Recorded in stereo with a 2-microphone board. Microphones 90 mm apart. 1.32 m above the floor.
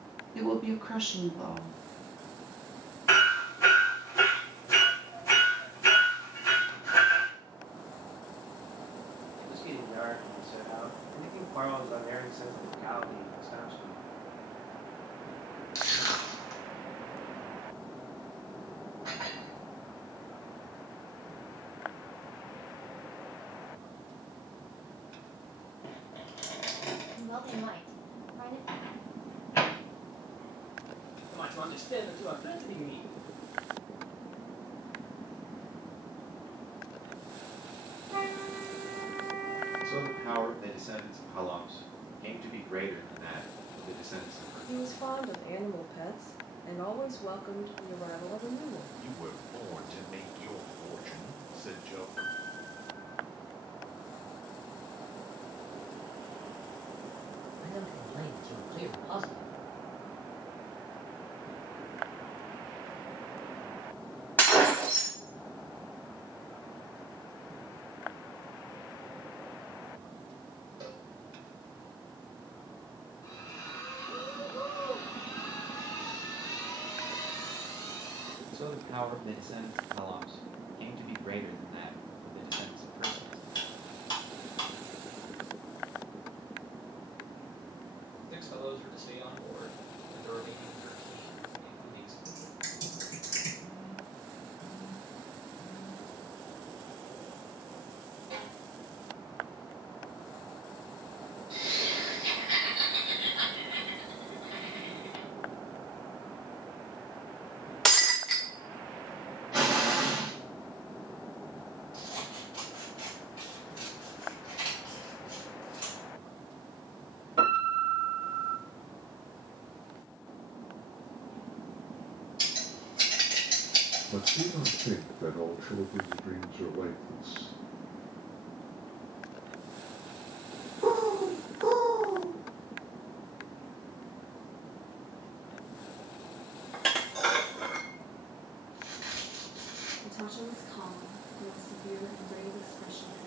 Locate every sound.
0.3 s a woman speaking: 5° right (ahead or behind), 0.9 m
3.1 s hammering: 30° left (ahead or behind), 0.9 m
9.4 s a man speaking: 70° right (ahead or behind), 1.0 m
15.8 s crushing: 35° left (ahead or behind), 0.6 m
19.0 s dishes clattering: 60° right (ahead or behind), 1.5 m
25.8 s dripping: 35° left (ahead or behind), 0.9 m
27.1 s a woman speaking: 70° right (ahead or behind), 1.2 m
28.7 s a microwave: 30° left (ahead or behind), 0.8 m
31.3 s a man speaking: 50° left (ahead or behind), 0.8 m
38.1 s a flute: 40° right (ahead or behind), 0.8 m
39.8 s a man speaking: 40° right (ahead or behind), 0.9 m
44.7 s a woman speaking: 40° left (ahead or behind), 0.6 m
49.0 s a man speaking: 10° right (ahead or behind), 0.6 m
52.2 s a piano: 10° left (ahead or behind), 0.7 m
57.6 s a man speaking: 55° right (ahead or behind), 1.5 m
64.4 s breaking glass: 20° left (ahead or behind), 1.1 m
70.8 s a cowbell: 55° right (ahead or behind), 1.0 m
73.2 s a splash: 35° left (ahead or behind), 0.5 m
78.5 s a man speaking: 70° right (ahead or behind), 0.5 m
82.5 s cutlery clinking: 55° left (ahead or behind), 0.6 m
88.3 s a man speaking: 55° right (ahead or behind), 1.5 m
92.2 s typing on a keyboard: 45° right (ahead or behind), 1.3 m
93.6 s a phone buzzing: 10° left (ahead or behind), 1.4 m
98.3 s a violin: 80° right, 1.1 m
101.5 s laughter: 80° right, 1.0 m
107.8 s breaking glass: 5° left (ahead or behind), 0.5 m
109.5 s an explosion: 45° right (ahead or behind), 1.1 m
111.9 s scissors: 60° right (ahead or behind), 1.3 m
117.4 s a piano: 65° right (ahead or behind), 1.0 m
122.4 s scissors: 60° right (ahead or behind), 1.0 m
124.1 s a man speaking: 60° right (ahead or behind), 0.6 m
130.8 s a bird: 75° right (ahead or behind), 1.3 m
136.7 s dishes clattering: 5° left (ahead or behind), 0.5 m
138.7 s a crack: 35° right (ahead or behind), 1.4 m
140.0 s a woman speaking: 70° right (ahead or behind), 1.0 m